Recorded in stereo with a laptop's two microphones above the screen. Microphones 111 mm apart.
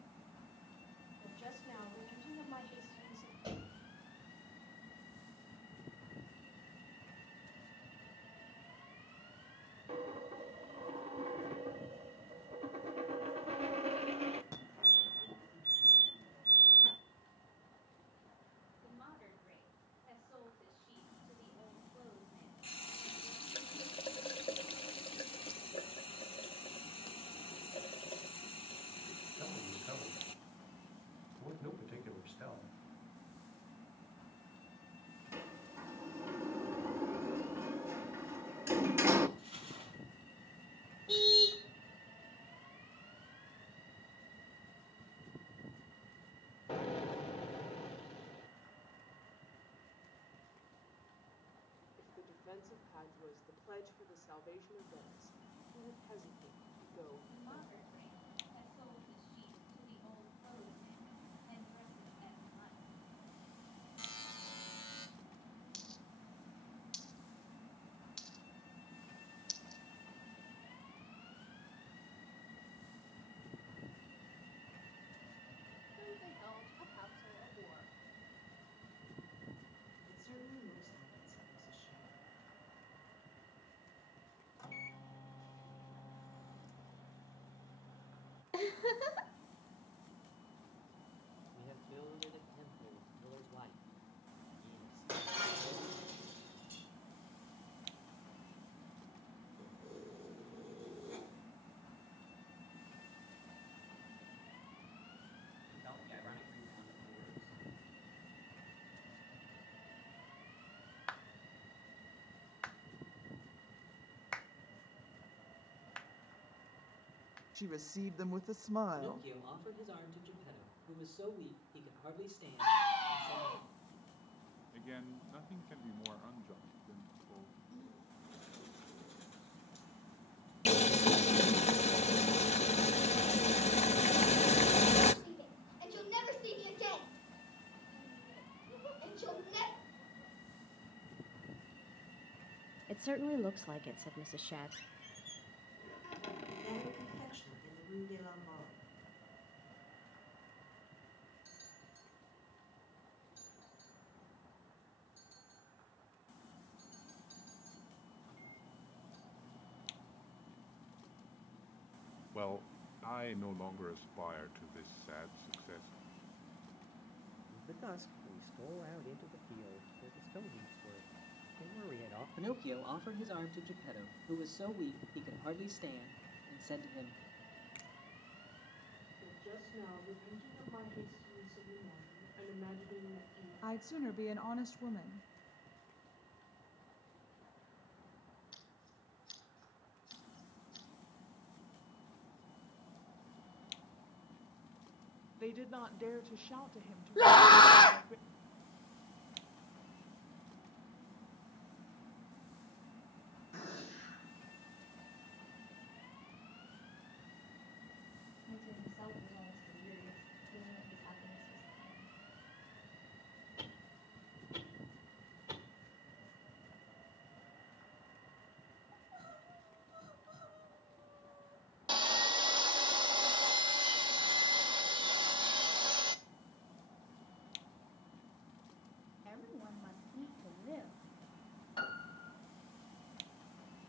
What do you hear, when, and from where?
1.2 s a woman speaking: 85° left, 6.5 m
3.4 s a door slam: 40° right (ahead or behind), 4 m
9.9 s a dropped coin: 70° right (ahead or behind), 0.6 m
14.5 s a fire alarm: 25° right (ahead or behind), 1.2 m
18.8 s a woman speaking: 5° right (ahead or behind), 3.5 m
22.6 s a running tap: 55° left (ahead or behind), 0.7 m
29.4 s a man speaking: 10° right (ahead or behind), 5.5 m
35.3 s a sliding door: 25° right (ahead or behind), 1.1 m
39.4 s crumpling: 50° right (ahead or behind), 6 m
41.1 s a car horn: 5° left (ahead or behind), 3 m
46.7 s an explosion: 65° left (ahead or behind), 2 m
52.0 s a woman speaking: 30° left (ahead or behind), 2.5 m
57.3 s a woman speaking: 50° left (ahead or behind), 6.5 m
64.0 s a buzzer: 50° left (ahead or behind), 2 m
65.7 s a dropped coin: 5° left (ahead or behind), 0.9 m
76.0 s a woman speaking: 40° left (ahead or behind), 2 m
80.1 s a woman speaking: 65° left (ahead or behind), 8.5 m
84.6 s a microwave: 30° left (ahead or behind), 1.2 m
88.5 s a giggle: 60° left (ahead or behind), 1.5 m
91.5 s a man speaking: 65° left (ahead or behind), 2.5 m
95.1 s breaking glass: 20° right (ahead or behind), 7 m
99.6 s keys jangling: 15° right (ahead or behind), 5 m
105.7 s a man speaking: 20° right (ahead or behind), 8 m
111.1 s a clap: 10° left (ahead or behind), 0.6 m
117.5 s a woman speaking: 30° right (ahead or behind), 0.6 m
119.0 s a man speaking: 45° right (ahead or behind), 3.5 m
122.6 s a scream: 75° left (ahead or behind), 3.5 m
124.7 s a man speaking: centre (ahead or behind), 0.7 m
127.7 s a bird: 80° left, 5 m
130.7 s boiling: 80° left, 0.6 m
135.2 s a shout: 50° left (ahead or behind), 6.5 m
138.7 s laughter: 60° left (ahead or behind), 2 m
142.9 s a woman speaking: 10° right (ahead or behind), 0.7 m
144.7 s a squeak: 85° left, 1.6 m
146.6 s a woman speaking: 70° left (ahead or behind), 8.5 m
151.4 s a bell: 20° right (ahead or behind), 7.5 m
158.2 s a microwave: 85° left, 9.5 m
162.3 s a man speaking: 20° left (ahead or behind), 0.5 m
167.5 s a man speaking: 20° right (ahead or behind), 0.8 m
172.4 s a man speaking: 40° right (ahead or behind), 1.1 m
177.8 s a finger snap: 45° left (ahead or behind), 0.8 m
179.2 s a woman speaking: 30° right (ahead or behind), 3 m
183.6 s a woman speaking: 35° left (ahead or behind), 0.6 m
188.5 s scissors: 45° left (ahead or behind), 4.5 m
195.4 s a woman speaking: 10° right (ahead or behind), 1.3 m
197.2 s a scream: 45° left (ahead or behind), 0.9 m
203.5 s a gunshot: 85° left, 8 m
208.5 s a woman speaking: 65° left (ahead or behind), 6 m
213.6 s a whoosh: 30° right (ahead or behind), 1.6 m
218.9 s crying: 45° right (ahead or behind), 2 m
221.9 s sawing: 45° right (ahead or behind), 0.8 m
229.2 s a woman speaking: 5° left (ahead or behind), 1.5 m
231.8 s a piano: 50° left (ahead or behind), 2.5 m